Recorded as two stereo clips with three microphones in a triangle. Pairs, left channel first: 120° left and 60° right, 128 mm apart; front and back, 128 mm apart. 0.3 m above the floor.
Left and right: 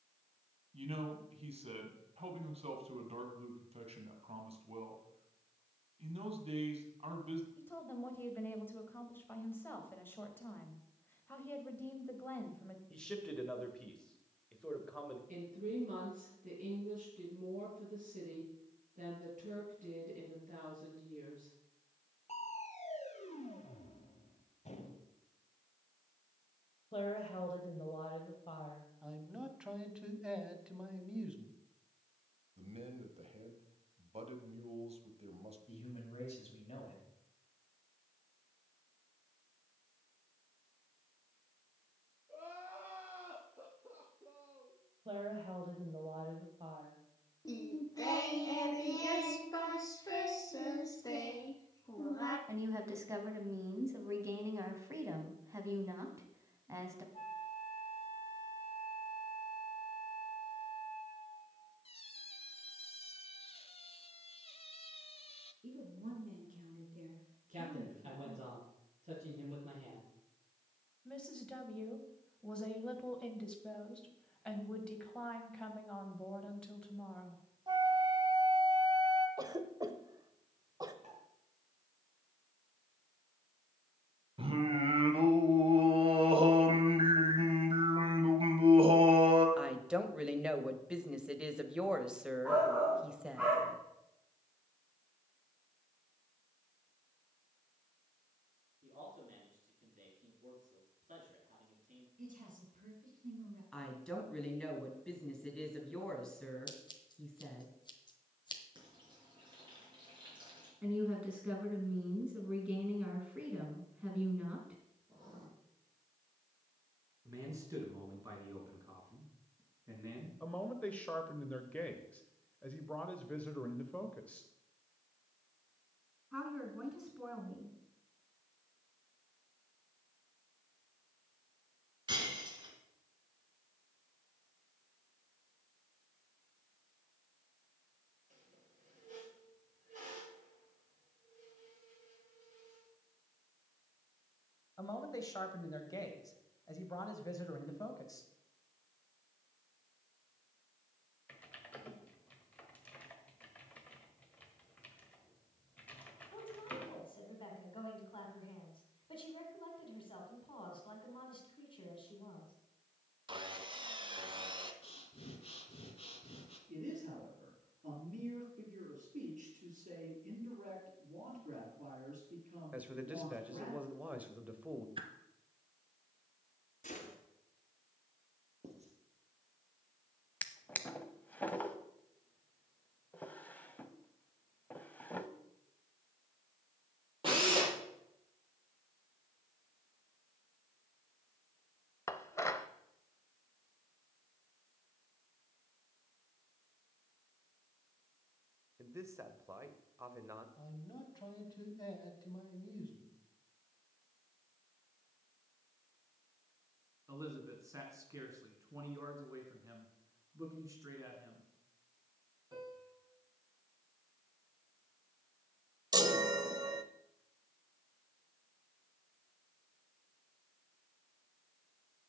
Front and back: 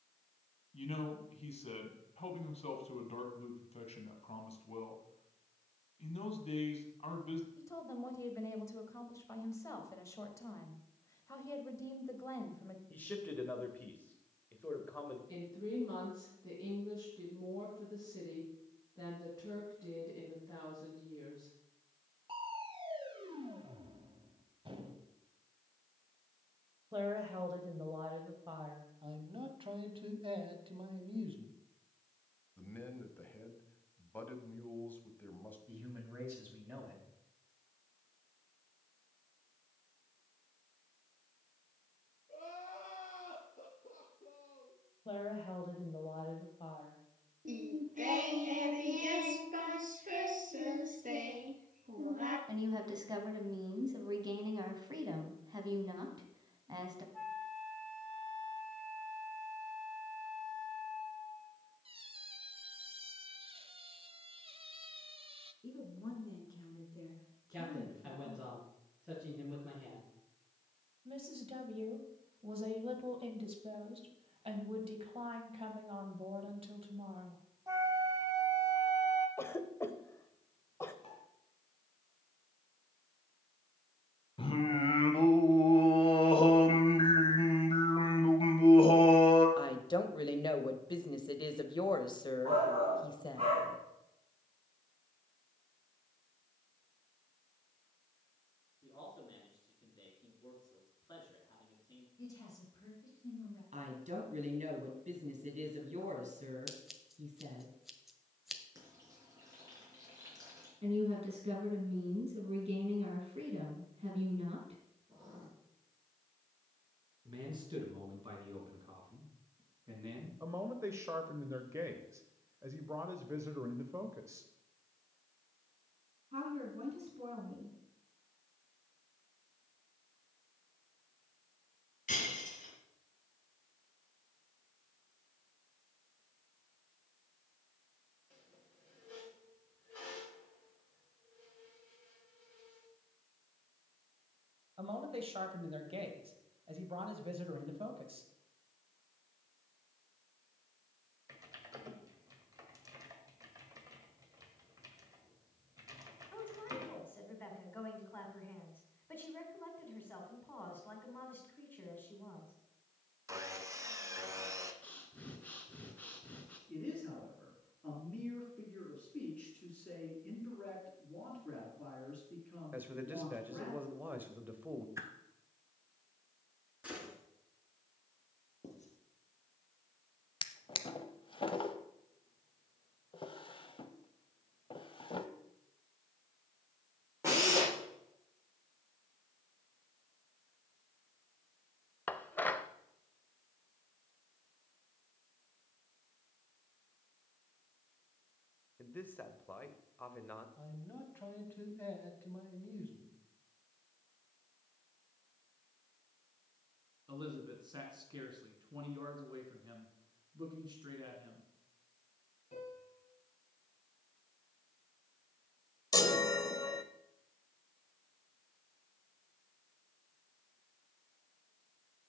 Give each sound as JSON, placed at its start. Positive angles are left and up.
{"t": 0.7, "sound": "a man speaking", "azimuth_deg": -25, "distance_m": 2.0}
{"t": 7.6, "sound": "a woman speaking", "azimuth_deg": 55, "distance_m": 1.7}
{"t": 12.9, "sound": "a man speaking", "azimuth_deg": 50, "distance_m": 1.4}
{"t": 15.3, "sound": "a woman speaking", "azimuth_deg": -70, "distance_m": 4.5}
{"t": 22.3, "sound": "crushing", "azimuth_deg": 135, "distance_m": 1.1}
{"t": 26.9, "sound": "a woman speaking", "azimuth_deg": 135, "distance_m": 1.3}
{"t": 29.0, "sound": "a man speaking", "azimuth_deg": -145, "distance_m": 1.6}
{"t": 32.6, "sound": "a man speaking", "azimuth_deg": -70, "distance_m": 1.5}
{"t": 35.7, "sound": "a man speaking", "azimuth_deg": 115, "distance_m": 2.5}
{"t": 42.3, "sound": "crying", "azimuth_deg": 15, "distance_m": 2.0}
{"t": 45.0, "sound": "a woman speaking", "azimuth_deg": -25, "distance_m": 1.4}
{"t": 47.5, "sound": "singing", "azimuth_deg": -175, "distance_m": 1.2}
{"t": 52.5, "sound": "a woman speaking", "azimuth_deg": -125, "distance_m": 2.0}
{"t": 57.1, "sound": "a flute", "azimuth_deg": 85, "distance_m": 1.5}
{"t": 61.9, "sound": "a squeak", "azimuth_deg": 150, "distance_m": 0.6}
{"t": 65.6, "sound": "a woman speaking", "azimuth_deg": -60, "distance_m": 3.0}
{"t": 67.5, "sound": "a man speaking", "azimuth_deg": -90, "distance_m": 5.5}
{"t": 71.0, "sound": "a woman speaking", "azimuth_deg": -160, "distance_m": 2.0}
{"t": 77.7, "sound": "a flute", "azimuth_deg": -115, "distance_m": 1.3}
{"t": 79.4, "sound": "a cough", "azimuth_deg": -45, "distance_m": 0.9}
{"t": 81.0, "sound": "a pop", "azimuth_deg": -40, "distance_m": 4.0}
{"t": 84.4, "sound": "singing", "azimuth_deg": -30, "distance_m": 1.3}
{"t": 89.6, "sound": "a woman speaking", "azimuth_deg": 20, "distance_m": 1.1}
{"t": 92.5, "sound": "a shout", "azimuth_deg": -140, "distance_m": 3.5}
{"t": 98.8, "sound": "a man speaking", "azimuth_deg": -55, "distance_m": 4.0}
{"t": 102.2, "sound": "a woman speaking", "azimuth_deg": -65, "distance_m": 5.0}
{"t": 103.7, "sound": "a woman speaking", "azimuth_deg": -155, "distance_m": 3.5}
{"t": 106.7, "sound": "scissors", "azimuth_deg": 95, "distance_m": 1.4}
{"t": 108.8, "sound": "frying", "azimuth_deg": -115, "distance_m": 4.5}
{"t": 110.8, "sound": "a woman speaking", "azimuth_deg": -140, "distance_m": 5.5}
{"t": 115.1, "sound": "writing", "azimuth_deg": -120, "distance_m": 5.0}
{"t": 117.2, "sound": "a man speaking", "azimuth_deg": -125, "distance_m": 3.5}
{"t": 120.4, "sound": "a man speaking", "azimuth_deg": 180, "distance_m": 0.9}
{"t": 126.3, "sound": "a woman speaking", "azimuth_deg": -145, "distance_m": 4.5}
{"t": 132.1, "sound": "breaking glass", "azimuth_deg": -5, "distance_m": 1.7}
{"t": 138.3, "sound": "a squeak", "azimuth_deg": -75, "distance_m": 6.0}
{"t": 144.8, "sound": "a man speaking", "azimuth_deg": 170, "distance_m": 1.7}
{"t": 151.3, "sound": "typing on a keyboard", "azimuth_deg": -175, "distance_m": 1.6}
{"t": 156.3, "sound": "a woman speaking", "azimuth_deg": 75, "distance_m": 2.5}
{"t": 163.3, "sound": "sawing", "azimuth_deg": -115, "distance_m": 0.9}
{"t": 164.8, "sound": "breathing", "azimuth_deg": 80, "distance_m": 1.5}
{"t": 166.7, "sound": "a man speaking", "azimuth_deg": -80, "distance_m": 6.5}
{"t": 172.7, "sound": "a man speaking", "azimuth_deg": -125, "distance_m": 1.1}
{"t": 175.0, "sound": "a whoosh", "azimuth_deg": -110, "distance_m": 1.0}
{"t": 176.8, "sound": "a gunshot", "azimuth_deg": 100, "distance_m": 2.5}
{"t": 178.6, "sound": "writing", "azimuth_deg": -25, "distance_m": 2.0}
{"t": 180.4, "sound": "a drawer", "azimuth_deg": 45, "distance_m": 0.7}
{"t": 187.2, "sound": "a drill", "azimuth_deg": -110, "distance_m": 5.5}
{"t": 192.1, "sound": "dishes clattering", "azimuth_deg": 70, "distance_m": 0.6}
{"t": 198.8, "sound": "a man speaking", "azimuth_deg": -50, "distance_m": 1.0}
{"t": 200.6, "sound": "a man speaking", "azimuth_deg": 70, "distance_m": 1.9}
{"t": 207.1, "sound": "a man speaking", "azimuth_deg": -125, "distance_m": 3.0}
{"t": 212.5, "sound": "a piano", "azimuth_deg": -5, "distance_m": 3.0}
{"t": 215.9, "sound": "a chime", "azimuth_deg": -35, "distance_m": 0.8}